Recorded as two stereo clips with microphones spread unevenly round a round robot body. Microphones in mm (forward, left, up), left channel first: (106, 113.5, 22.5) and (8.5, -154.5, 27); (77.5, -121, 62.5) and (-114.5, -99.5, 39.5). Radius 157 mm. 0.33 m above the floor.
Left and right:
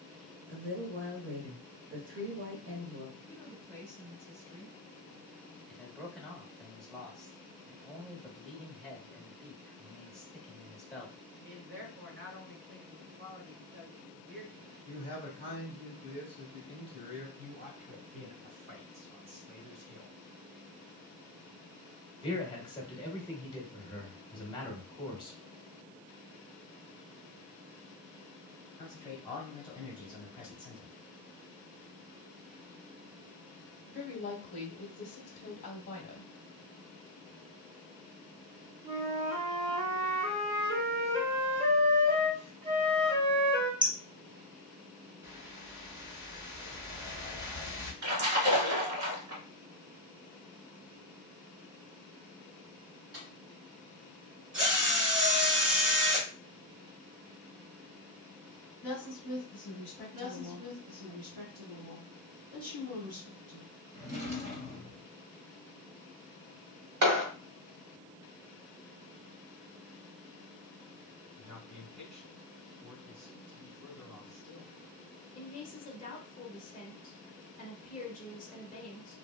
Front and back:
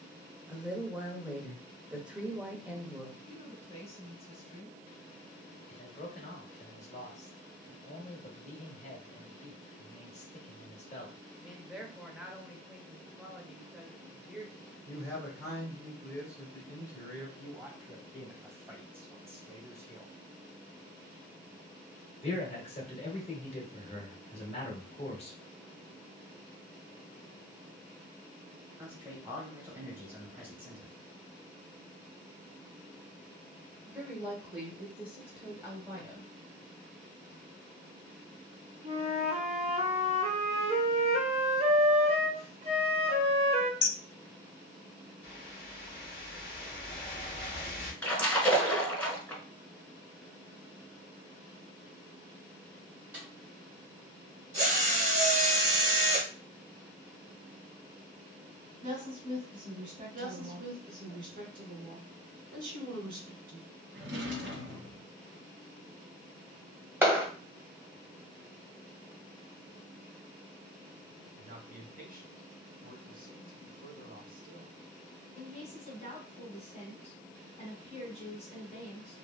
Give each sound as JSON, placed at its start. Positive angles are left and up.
{"t": 0.5, "sound": "a woman speaking", "azimuth_deg": -115, "distance_m": 1.0}
{"t": 3.2, "sound": "a woman speaking", "azimuth_deg": 5, "distance_m": 1.4}
{"t": 5.7, "sound": "a man speaking", "azimuth_deg": -15, "distance_m": 1.1}
{"t": 11.4, "sound": "a man speaking", "azimuth_deg": -105, "distance_m": 1.1}
{"t": 14.8, "sound": "a man speaking", "azimuth_deg": 60, "distance_m": 1.1}
{"t": 17.4, "sound": "a man speaking", "azimuth_deg": -115, "distance_m": 2.0}
{"t": 22.2, "sound": "a man speaking", "azimuth_deg": 20, "distance_m": 0.9}
{"t": 28.8, "sound": "a man speaking", "azimuth_deg": 125, "distance_m": 1.2}
{"t": 33.9, "sound": "a woman speaking", "azimuth_deg": 110, "distance_m": 1.1}
{"t": 38.8, "sound": "a flute", "azimuth_deg": -170, "distance_m": 0.9}
{"t": 43.8, "sound": "hammering", "azimuth_deg": -35, "distance_m": 0.8}
{"t": 45.2, "sound": "a whoosh", "azimuth_deg": -40, "distance_m": 1.6}
{"t": 48.0, "sound": "a splash", "azimuth_deg": -90, "distance_m": 1.2}
{"t": 53.1, "sound": "a snare drum", "azimuth_deg": -115, "distance_m": 2.0}
{"t": 54.5, "sound": "a drill", "azimuth_deg": -165, "distance_m": 1.5}
{"t": 58.8, "sound": "a woman speaking", "azimuth_deg": 150, "distance_m": 1.2}
{"t": 60.1, "sound": "a woman speaking", "azimuth_deg": -165, "distance_m": 1.9}
{"t": 63.9, "sound": "a drawer", "azimuth_deg": -165, "distance_m": 1.2}
{"t": 67.0, "sound": "a clap", "azimuth_deg": -110, "distance_m": 2.0}
{"t": 71.4, "sound": "a man speaking", "azimuth_deg": -160, "distance_m": 1.7}
{"t": 75.3, "sound": "a woman speaking", "azimuth_deg": 35, "distance_m": 1.1}